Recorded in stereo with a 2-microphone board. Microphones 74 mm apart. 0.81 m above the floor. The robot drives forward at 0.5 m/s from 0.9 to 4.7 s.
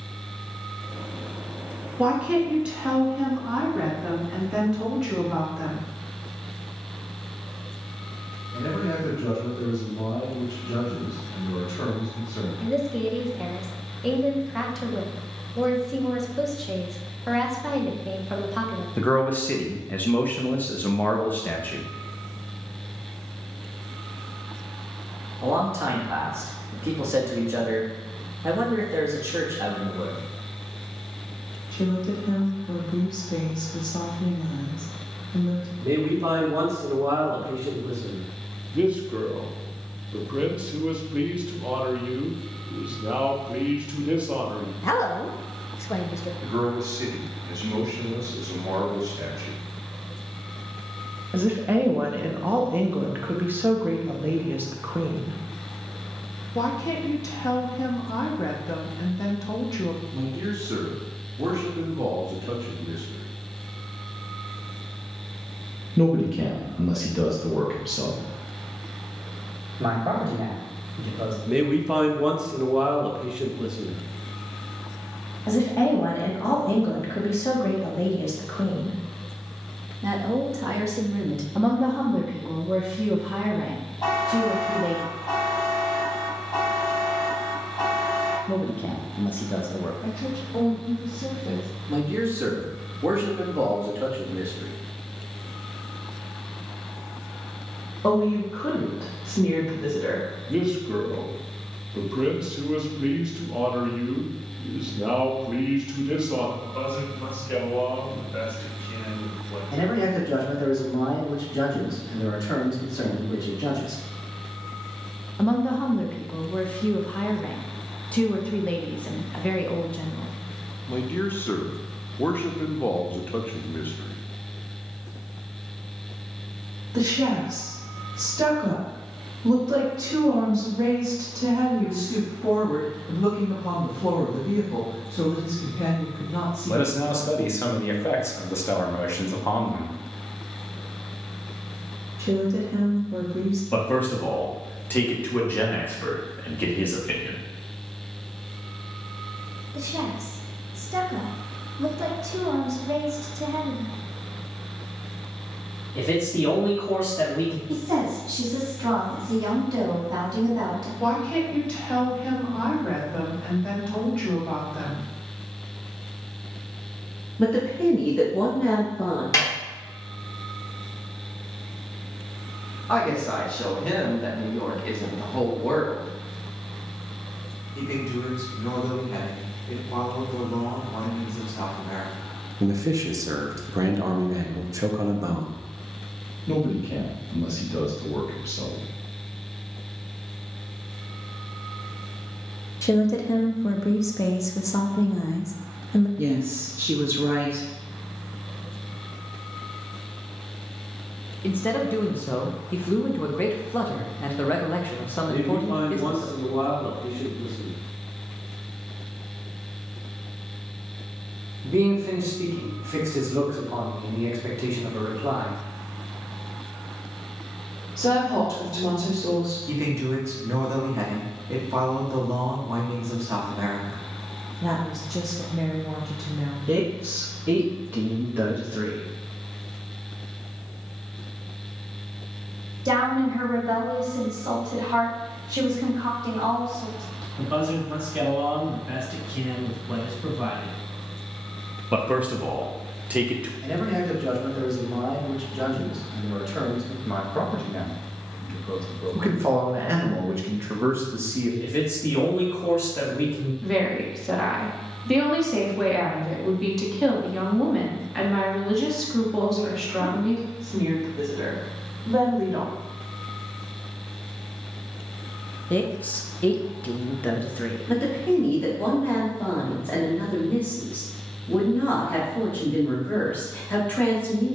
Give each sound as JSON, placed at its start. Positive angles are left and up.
{"t": 2.0, "sound": "a woman speaking", "side_deg": -20, "distance_m": 1.3}
{"t": 8.5, "sound": "a man speaking", "side_deg": 55, "distance_m": 1.2}
{"t": 12.6, "sound": "a woman speaking", "side_deg": 0, "distance_m": 0.9}
{"t": 19.0, "sound": "a man speaking", "side_deg": 25, "distance_m": 0.5}
{"t": 25.4, "sound": "a man speaking", "side_deg": -35, "distance_m": 1.2}
{"t": 31.7, "sound": "a woman speaking", "side_deg": 65, "distance_m": 1.0}
{"t": 35.8, "sound": "a man speaking", "side_deg": -45, "distance_m": 1.3}
{"t": 38.7, "sound": "a man speaking", "side_deg": -15, "distance_m": 0.8}
{"t": 44.8, "sound": "a woman speaking", "side_deg": 40, "distance_m": 0.5}
{"t": 46.4, "sound": "a man speaking", "side_deg": -50, "distance_m": 1.4}
{"t": 51.3, "sound": "a woman speaking", "side_deg": -25, "distance_m": 0.7}
{"t": 56.5, "sound": "a woman speaking", "side_deg": 50, "distance_m": 0.6}
{"t": 60.1, "sound": "a man speaking", "side_deg": -45, "distance_m": 1.0}
{"t": 66.0, "sound": "a man speaking", "side_deg": 0, "distance_m": 0.8}
{"t": 69.8, "sound": "a man speaking", "side_deg": -75, "distance_m": 1.4}
{"t": 71.5, "sound": "a man speaking", "side_deg": -10, "distance_m": 0.6}
{"t": 75.5, "sound": "a woman speaking", "side_deg": 40, "distance_m": 1.1}
{"t": 80.0, "sound": "a woman speaking", "side_deg": -45, "distance_m": 1.0}
{"t": 81.5, "sound": "a woman speaking", "side_deg": 0, "distance_m": 0.8}
{"t": 84.0, "sound": "a buzzer", "side_deg": 60, "distance_m": 2.0}
{"t": 88.5, "sound": "a man speaking", "side_deg": 25, "distance_m": 0.6}
{"t": 90.0, "sound": "a woman speaking", "side_deg": 60, "distance_m": 1.4}
{"t": 91.9, "sound": "a man speaking", "side_deg": -30, "distance_m": 1.2}
{"t": 98.0, "sound": "a woman speaking", "side_deg": 35, "distance_m": 1.2}
{"t": 100.5, "sound": "a man speaking", "side_deg": -10, "distance_m": 0.9}
{"t": 106.6, "sound": "a man speaking", "side_deg": 30, "distance_m": 2.5}
{"t": 109.7, "sound": "a man speaking", "side_deg": 60, "distance_m": 1.9}
{"t": 115.4, "sound": "a woman speaking", "side_deg": 20, "distance_m": 0.6}
{"t": 120.9, "sound": "a man speaking", "side_deg": 25, "distance_m": 0.6}
{"t": 126.9, "sound": "a woman speaking", "side_deg": -60, "distance_m": 1.5}
{"t": 131.8, "sound": "a woman speaking", "side_deg": 40, "distance_m": 1.4}
{"t": 136.7, "sound": "a man speaking", "side_deg": 35, "distance_m": 0.7}
{"t": 142.2, "sound": "a woman speaking", "side_deg": -45, "distance_m": 1.1}
{"t": 143.7, "sound": "a man speaking", "side_deg": 25, "distance_m": 1.1}
{"t": 149.7, "sound": "a woman speaking", "side_deg": -45, "distance_m": 1.0}
{"t": 155.9, "sound": "a man speaking", "side_deg": 30, "distance_m": 1.6}
{"t": 157.7, "sound": "a woman speaking", "side_deg": -65, "distance_m": 1.7}
{"t": 161.0, "sound": "a woman speaking", "side_deg": 15, "distance_m": 2.0}
{"t": 167.4, "sound": "a woman speaking", "side_deg": 15, "distance_m": 0.8}
{"t": 169.3, "sound": "a snare drum", "side_deg": 50, "distance_m": 1.4}
{"t": 172.9, "sound": "a woman speaking", "side_deg": 15, "distance_m": 1.0}
{"t": 177.8, "sound": "a man speaking", "side_deg": 40, "distance_m": 2.0}
{"t": 182.6, "sound": "a man speaking", "side_deg": -50, "distance_m": 0.6}
{"t": 186.5, "sound": "a man speaking", "side_deg": 40, "distance_m": 1.3}
{"t": 192.8, "sound": "a woman speaking", "side_deg": 45, "distance_m": 0.6}
{"t": 196.2, "sound": "a woman speaking", "side_deg": -30, "distance_m": 0.5}
{"t": 201.4, "sound": "a man speaking", "side_deg": 25, "distance_m": 0.6}
{"t": 205.2, "sound": "a man speaking", "side_deg": 60, "distance_m": 1.9}
{"t": 211.6, "sound": "a man speaking", "side_deg": -40, "distance_m": 1.2}
{"t": 218.0, "sound": "a woman speaking", "side_deg": 70, "distance_m": 2.0}
{"t": 219.7, "sound": "a man speaking", "side_deg": -40, "distance_m": 1.2}
{"t": 224.6, "sound": "a woman speaking", "side_deg": 0, "distance_m": 0.6}
{"t": 226.7, "sound": "a woman speaking", "side_deg": -30, "distance_m": 0.8}
{"t": 232.8, "sound": "a woman speaking", "side_deg": -65, "distance_m": 1.6}
{"t": 237.4, "sound": "a man speaking", "side_deg": -20, "distance_m": 2.0}
{"t": 241.9, "sound": "a man speaking", "side_deg": -20, "distance_m": 0.6}
{"t": 243.6, "sound": "a man speaking", "side_deg": -5, "distance_m": 1.4}
{"t": 247.1, "sound": "a man speaking", "side_deg": 10, "distance_m": 0.8}
{"t": 249.2, "sound": "a man speaking", "side_deg": -35, "distance_m": 0.8}
{"t": 251.6, "sound": "a man speaking", "side_deg": 35, "distance_m": 1.2}
{"t": 253.6, "sound": "a woman speaking", "side_deg": 5, "distance_m": 1.4}
{"t": 259.4, "sound": "a woman speaking", "side_deg": -50, "distance_m": 1.6}
{"t": 265.7, "sound": "a woman speaking", "side_deg": 20, "distance_m": 0.5}
{"t": 267.9, "sound": "a woman speaking", "side_deg": 25, "distance_m": 1.4}